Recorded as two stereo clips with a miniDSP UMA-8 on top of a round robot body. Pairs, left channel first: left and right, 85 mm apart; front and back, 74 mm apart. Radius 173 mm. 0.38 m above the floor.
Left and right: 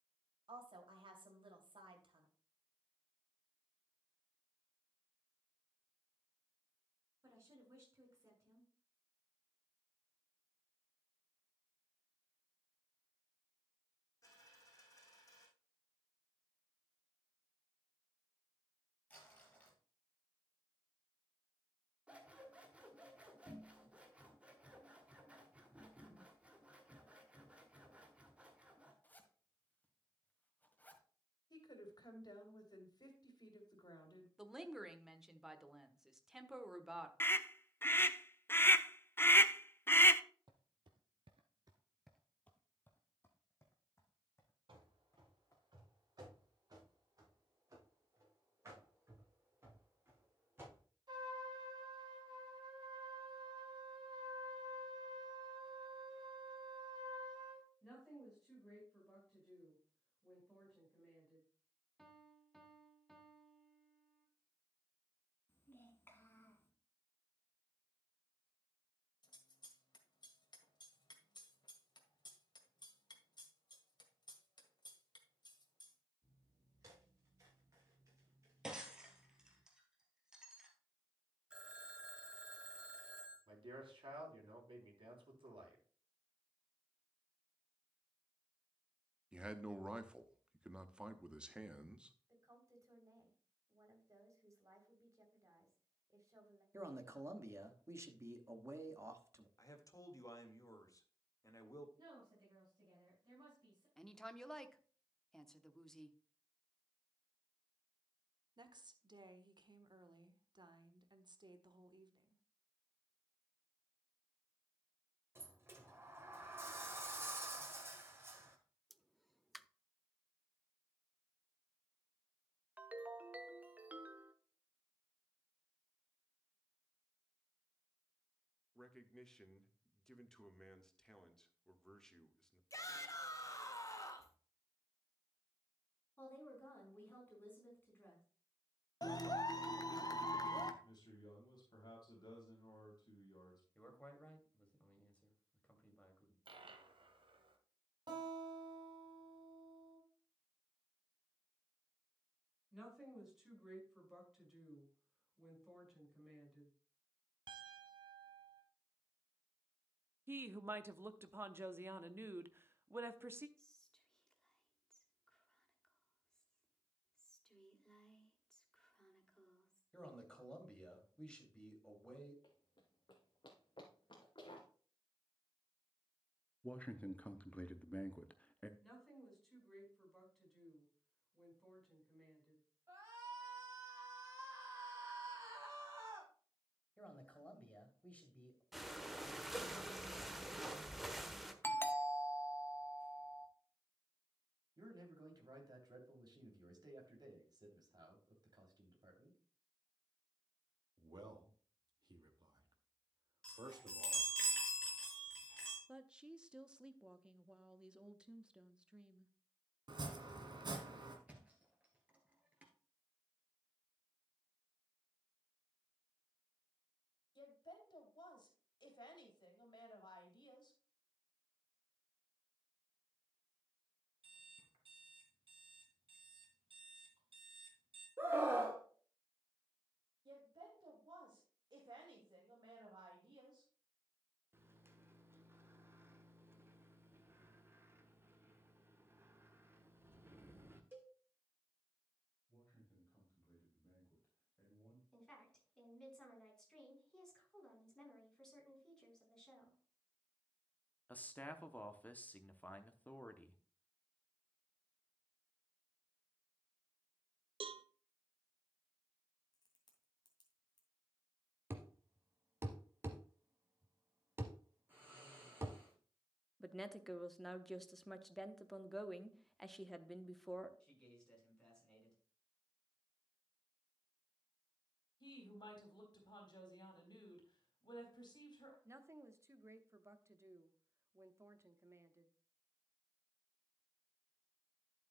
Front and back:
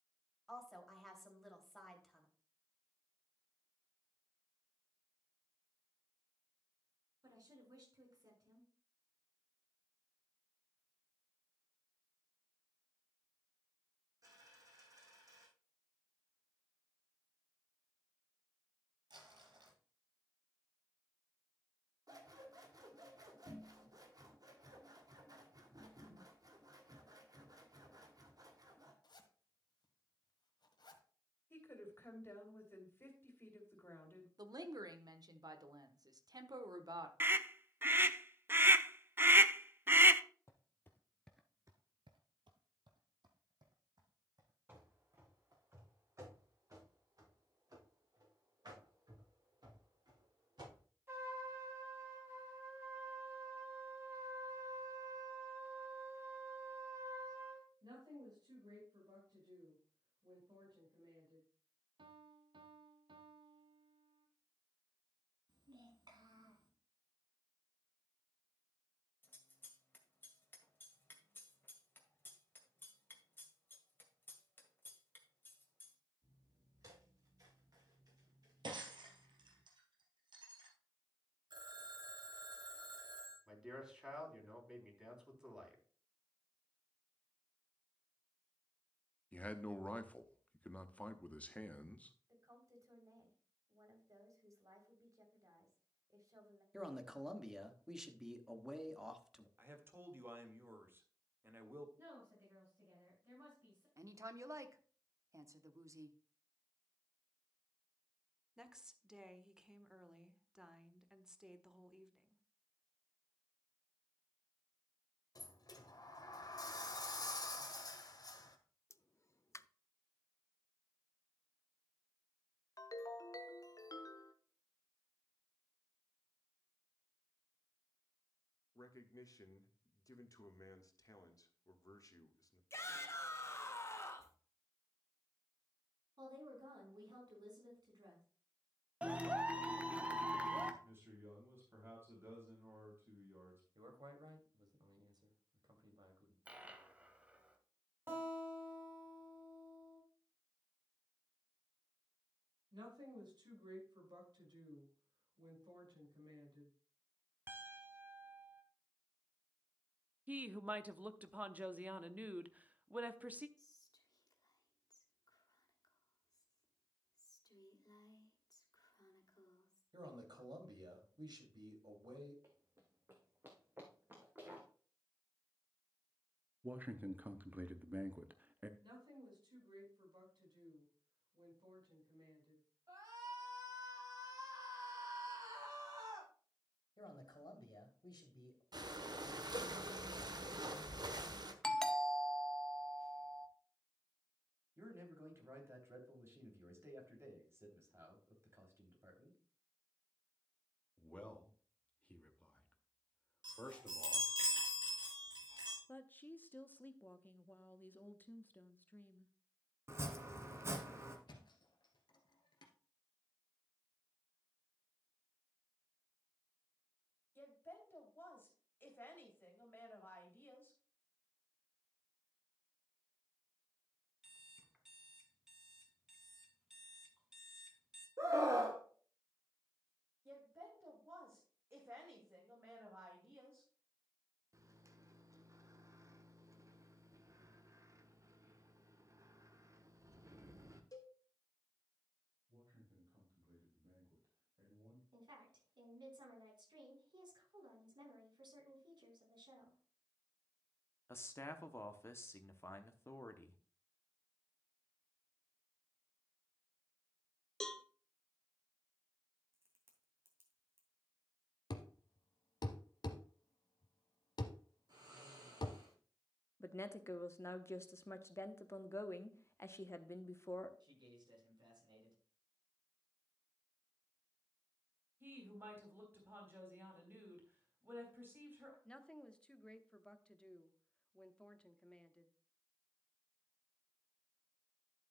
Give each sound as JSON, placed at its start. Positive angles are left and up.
{"t": 0.5, "sound": "a woman speaking", "azimuth_deg": -90, "distance_m": 3.0}
{"t": 7.2, "sound": "a woman speaking", "azimuth_deg": -145, "distance_m": 5.5}
{"t": 14.2, "sound": "a dropped coin", "azimuth_deg": 140, "distance_m": 4.0}
{"t": 19.1, "sound": "crumpling", "azimuth_deg": 165, "distance_m": 6.5}
{"t": 22.1, "sound": "scissors", "azimuth_deg": -165, "distance_m": 2.5}
{"t": 29.0, "sound": "a zipper", "azimuth_deg": 20, "distance_m": 1.6}
{"t": 31.5, "sound": "a woman speaking", "azimuth_deg": 55, "distance_m": 3.0}
{"t": 34.4, "sound": "a woman speaking", "azimuth_deg": -175, "distance_m": 1.4}
{"t": 37.2, "sound": "a scream", "azimuth_deg": 140, "distance_m": 0.9}
{"t": 40.5, "sound": "footsteps", "azimuth_deg": -55, "distance_m": 1.1}
{"t": 44.7, "sound": "running footsteps", "azimuth_deg": -115, "distance_m": 3.5}
{"t": 51.1, "sound": "a trumpet", "azimuth_deg": -125, "distance_m": 3.0}
{"t": 57.8, "sound": "a woman speaking", "azimuth_deg": 175, "distance_m": 4.5}
{"t": 62.0, "sound": "a piano", "azimuth_deg": 175, "distance_m": 1.1}
{"t": 65.5, "sound": "a child speaking", "azimuth_deg": 155, "distance_m": 2.5}
{"t": 69.2, "sound": "scissors", "azimuth_deg": 60, "distance_m": 2.0}
{"t": 76.2, "sound": "footsteps", "azimuth_deg": -140, "distance_m": 6.5}
{"t": 78.6, "sound": "breaking glass", "azimuth_deg": -175, "distance_m": 1.7}
{"t": 81.5, "sound": "a phone ringing", "azimuth_deg": -170, "distance_m": 1.9}
{"t": 83.5, "sound": "a man speaking", "azimuth_deg": -100, "distance_m": 3.5}
{"t": 89.3, "sound": "a man speaking", "azimuth_deg": -30, "distance_m": 1.1}
{"t": 92.3, "sound": "a woman speaking", "azimuth_deg": -140, "distance_m": 3.5}
{"t": 96.7, "sound": "a man speaking", "azimuth_deg": -100, "distance_m": 1.6}
{"t": 99.6, "sound": "a man speaking", "azimuth_deg": 125, "distance_m": 1.9}
{"t": 102.0, "sound": "a woman speaking", "azimuth_deg": -140, "distance_m": 5.5}
{"t": 104.0, "sound": "a woman speaking", "azimuth_deg": 170, "distance_m": 1.2}
{"t": 108.6, "sound": "a woman speaking", "azimuth_deg": -100, "distance_m": 1.5}
{"t": 115.3, "sound": "a sliding door", "azimuth_deg": -30, "distance_m": 1.7}
{"t": 118.9, "sound": "a pop", "azimuth_deg": 0, "distance_m": 0.6}
{"t": 122.8, "sound": "a ringtone", "azimuth_deg": -20, "distance_m": 1.1}
{"t": 128.8, "sound": "a man speaking", "azimuth_deg": 5, "distance_m": 1.6}
{"t": 132.7, "sound": "a shout", "azimuth_deg": 45, "distance_m": 2.0}
{"t": 136.2, "sound": "a woman speaking", "azimuth_deg": 155, "distance_m": 5.0}
{"t": 139.0, "sound": "a clap", "azimuth_deg": 110, "distance_m": 1.3}
{"t": 140.8, "sound": "a man speaking", "azimuth_deg": 125, "distance_m": 3.5}
{"t": 143.8, "sound": "a man speaking", "azimuth_deg": 165, "distance_m": 2.5}
{"t": 146.4, "sound": "a dropped coin", "azimuth_deg": -110, "distance_m": 1.2}
{"t": 148.1, "sound": "a guitar", "azimuth_deg": -120, "distance_m": 5.0}
{"t": 152.7, "sound": "a woman speaking", "azimuth_deg": -175, "distance_m": 5.5}
{"t": 157.5, "sound": "a piano", "azimuth_deg": -120, "distance_m": 0.9}
{"t": 160.3, "sound": "a woman speaking", "azimuth_deg": -130, "distance_m": 1.0}
{"t": 163.6, "sound": "whispering", "azimuth_deg": 10, "distance_m": 2.5}
{"t": 169.9, "sound": "a man speaking", "azimuth_deg": 170, "distance_m": 3.0}
{"t": 172.4, "sound": "running footsteps", "azimuth_deg": 130, "distance_m": 1.9}
{"t": 176.6, "sound": "a man speaking", "azimuth_deg": 145, "distance_m": 0.8}
{"t": 178.8, "sound": "a woman speaking", "azimuth_deg": 175, "distance_m": 5.0}
{"t": 182.9, "sound": "a shout", "azimuth_deg": -145, "distance_m": 5.0}
{"t": 187.0, "sound": "a man speaking", "azimuth_deg": 15, "distance_m": 2.5}
{"t": 188.7, "sound": "breathing", "azimuth_deg": 180, "distance_m": 1.3}
{"t": 191.6, "sound": "a doorbell", "azimuth_deg": 70, "distance_m": 1.5}
{"t": 194.8, "sound": "a man speaking", "azimuth_deg": -130, "distance_m": 3.5}
{"t": 201.0, "sound": "a man speaking", "azimuth_deg": -70, "distance_m": 2.0}
{"t": 203.4, "sound": "a chime", "azimuth_deg": 170, "distance_m": 6.5}
{"t": 205.9, "sound": "a woman speaking", "azimuth_deg": -25, "distance_m": 1.1}
{"t": 209.9, "sound": "chopping", "azimuth_deg": -125, "distance_m": 1.6}
{"t": 211.3, "sound": "a thud", "azimuth_deg": -15, "distance_m": 1.5}
{"t": 217.3, "sound": "a woman speaking", "azimuth_deg": 60, "distance_m": 3.5}
{"t": 224.2, "sound": "an alarm clock", "azimuth_deg": -100, "distance_m": 2.5}
{"t": 228.2, "sound": "a scream", "azimuth_deg": -145, "distance_m": 1.4}
{"t": 230.2, "sound": "a woman speaking", "azimuth_deg": -125, "distance_m": 2.5}
{"t": 234.5, "sound": "a microwave", "azimuth_deg": -145, "distance_m": 1.4}
{"t": 240.9, "sound": "a cowbell", "azimuth_deg": -25, "distance_m": 2.5}
{"t": 242.5, "sound": "a man speaking", "azimuth_deg": 160, "distance_m": 4.5}
{"t": 245.1, "sound": "a woman speaking", "azimuth_deg": 170, "distance_m": 4.5}
{"t": 251.1, "sound": "a man speaking", "azimuth_deg": 30, "distance_m": 1.0}
{"t": 257.6, "sound": "a cowbell", "azimuth_deg": -85, "distance_m": 0.5}
{"t": 259.5, "sound": "a crack", "azimuth_deg": 125, "distance_m": 2.5}
{"t": 261.7, "sound": "a thud", "azimuth_deg": -25, "distance_m": 0.9}
{"t": 264.9, "sound": "snoring", "azimuth_deg": -160, "distance_m": 7.5}
{"t": 266.6, "sound": "a woman speaking", "azimuth_deg": 5, "distance_m": 1.1}
{"t": 270.8, "sound": "a man speaking", "azimuth_deg": 170, "distance_m": 5.0}
{"t": 275.2, "sound": "a woman speaking", "azimuth_deg": 120, "distance_m": 4.0}
{"t": 278.9, "sound": "a woman speaking", "azimuth_deg": -70, "distance_m": 1.3}